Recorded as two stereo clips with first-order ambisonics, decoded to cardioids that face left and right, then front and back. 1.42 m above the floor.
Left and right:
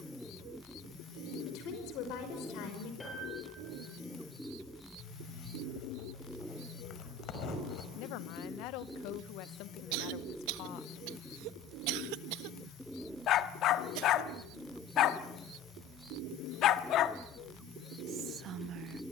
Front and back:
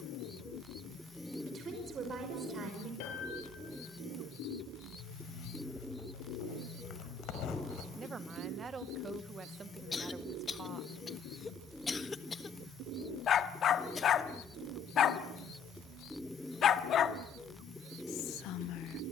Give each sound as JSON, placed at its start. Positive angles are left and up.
{"t": 1.5, "sound": "a woman speaking", "azimuth_deg": 120, "distance_m": 5.5}
{"t": 3.0, "sound": "a piano", "azimuth_deg": 10, "distance_m": 9.0}
{"t": 5.0, "sound": "a zipper", "azimuth_deg": 45, "distance_m": 5.5}
{"t": 8.0, "sound": "a woman speaking", "azimuth_deg": 115, "distance_m": 1.7}
{"t": 9.9, "sound": "a cough", "azimuth_deg": -75, "distance_m": 1.6}
{"t": 13.3, "sound": "a dog barking", "azimuth_deg": 55, "distance_m": 1.2}
{"t": 18.1, "sound": "whispering", "azimuth_deg": -35, "distance_m": 0.8}